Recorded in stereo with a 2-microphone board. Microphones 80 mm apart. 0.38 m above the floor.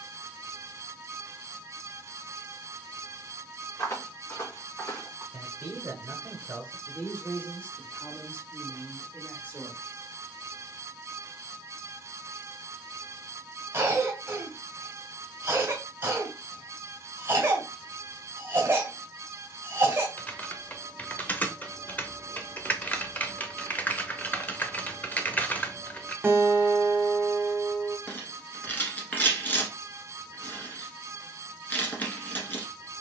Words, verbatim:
Can it be that nothing fell? For these reasons, the Commons remained inexorable.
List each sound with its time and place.
3.8 s footsteps: 35° left (ahead or behind), 2.5 m; by 5.2 s 25° left (ahead or behind), 1.7 m
5.3 s a man speaking: 25° right (ahead or behind), 1.1 m
6.9 s a man speaking: 20° left (ahead or behind), 1.2 m
13.7 s a cough: 30° right (ahead or behind), 2 m
20.2 s typing on a keyboard: 20° left (ahead or behind), 0.5 m
26.2 s a guitar: 25° right (ahead or behind), 1.1 m
28.1 s a rattle: 25° left (ahead or behind), 1.3 m